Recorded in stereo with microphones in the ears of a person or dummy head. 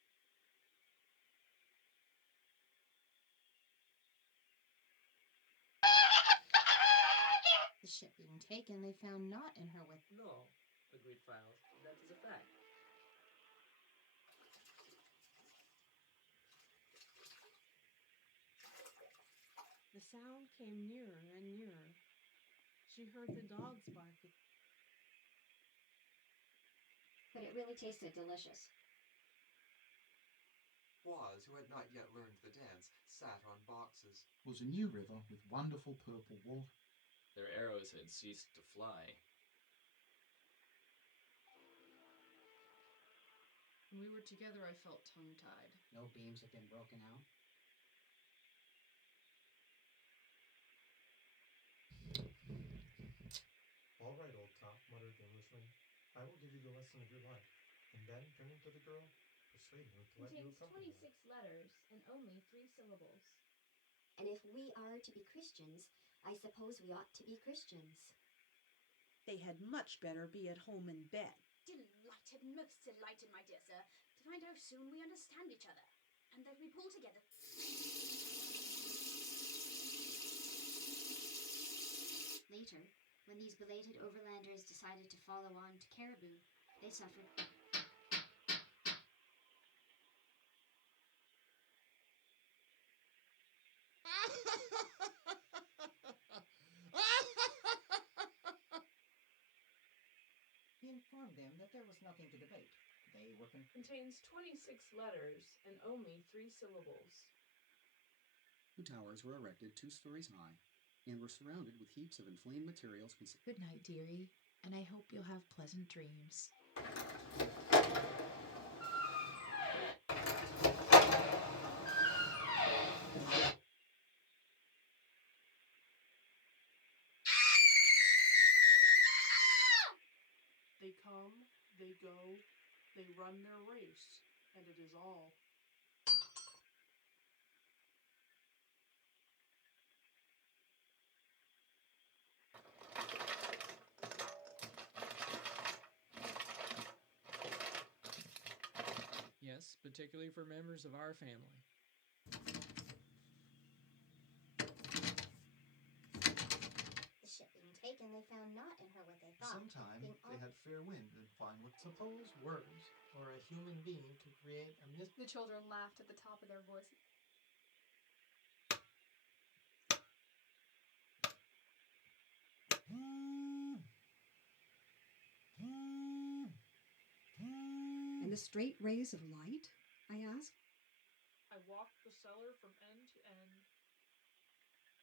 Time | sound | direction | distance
5.8 | a scream | 20° left (ahead or behind) | 0.8 m
7.8 | a woman speaking | 30° left (ahead or behind) | 1.3 m
10.1 | a man speaking | 80° left | 3.5 m
14.3 | a splash | 80° left | 4.5 m
19.9 | a woman speaking | 10° left (ahead or behind) | 1.1 m
23.3 | knocking | 50° left (ahead or behind) | 1.2 m
27.3 | a woman speaking | 80° left | 2.5 m
31.0 | a woman speaking | 80° left | 3 m
34.5 | a man speaking | 55° left (ahead or behind) | 1.5 m
37.4 | a man speaking | 70° left (ahead or behind) | 2.5 m
43.9 | a woman speaking | 65° left (ahead or behind) | 1.4 m
45.9 | a man speaking | 50° left (ahead or behind) | 2 m
51.9 | chewing | 25° right (ahead or behind) | 1.2 m
54.0 | a man speaking | 55° left (ahead or behind) | 2.5 m
60.2 | a woman speaking | 55° left (ahead or behind) | 1.2 m
64.2 | a woman speaking | 85° left | 4 m
69.3 | a woman speaking | 55° left (ahead or behind) | 0.7 m
71.7 | a woman speaking | 70° left (ahead or behind) | 3 m
77.3 | a running tap | 20° left (ahead or behind) | 1.4 m
82.5 | a woman speaking | 65° left (ahead or behind) | 3 m
87.4 | hammering | 80° left | 3.5 m
94.0 | laughter | 60° right (ahead or behind) | 0.8 m
100.8 | a man speaking | 70° left (ahead or behind) | 1.8 m
103.7 | a woman speaking | 85° left | 5 m
108.8 | a man speaking | 35° right (ahead or behind) | 0.8 m
113.5 | a woman speaking | 65° left (ahead or behind) | 1.0 m
116.8 | a door slam | 75° left (ahead or behind) | 1.4 m
120.1 | a door slam | 65° left (ahead or behind) | 1.7 m
127.2 | a scream | 75° left (ahead or behind) | 4.5 m
130.8 | a woman speaking | 70° left (ahead or behind) | 3 m
136.1 | breaking glass | 70° left (ahead or behind) | 3 m
142.5 | a drawer | 5° right (ahead or behind) | 1.1 m
149.4 | a man speaking | 45° right (ahead or behind) | 0.5 m
152.3 | a rattle | 65° left (ahead or behind) | 0.5 m
157.2 | a woman speaking | 80° left | 4 m
159.4 | a man speaking | 85° left | 4.5 m
161.8 | a man speaking | 80° left | 4.5 m
165.2 | a woman speaking | 90° left | 2 m
168.7 | a clunk | 65° left (ahead or behind) | 0.8 m
172.9 | a phone buzzing | 15° left (ahead or behind) | 1.0 m
178.2 | a woman speaking | 50° left (ahead or behind) | 1.8 m
181.5 | a woman speaking | 85° left | 4.5 m